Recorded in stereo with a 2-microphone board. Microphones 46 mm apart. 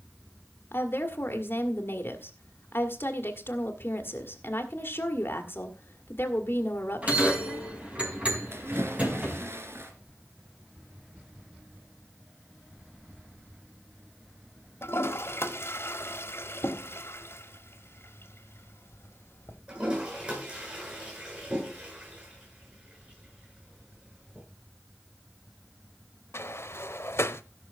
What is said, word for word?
I have therefore examined the natives. I have studied external appearances, and I can assure you, Axel, that there will be no eruption.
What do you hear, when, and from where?
0.7 s a woman speaking: 55° left (ahead or behind), 1.9 m
7.0 s a bell: 30° right (ahead or behind), 4.5 m
8.5 s a splash: 65° right (ahead or behind), 2.5 m
14.8 s a toilet flushing: 65° left (ahead or behind), 1.4 m
19.7 s a toilet flushing: 30° right (ahead or behind), 9 m
26.3 s a sliding door: 70° left (ahead or behind), 0.6 m